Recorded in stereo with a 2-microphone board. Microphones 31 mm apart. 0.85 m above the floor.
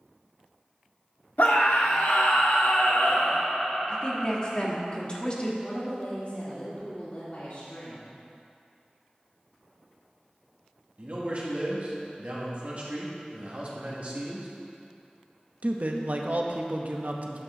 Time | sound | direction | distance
1.4 | a scream | 70° left (ahead or behind) | 1.8 m
3.9 | a woman speaking | 35° left (ahead or behind) | 1.3 m
5.6 | a woman speaking | 70° left (ahead or behind) | 1.8 m
11.0 | a man speaking | 45° right (ahead or behind) | 1.6 m
15.6 | a man speaking | 55° right (ahead or behind) | 0.7 m